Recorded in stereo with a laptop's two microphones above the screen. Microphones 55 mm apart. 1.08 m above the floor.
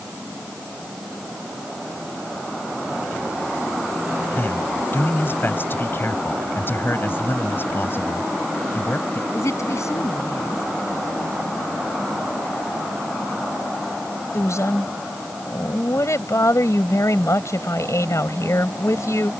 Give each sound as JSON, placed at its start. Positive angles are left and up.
{"t": 4.3, "sound": "a man speaking", "side_deg": 45}
{"t": 9.3, "sound": "a woman speaking", "side_deg": 65}
{"t": 14.3, "sound": "a woman speaking", "side_deg": 70}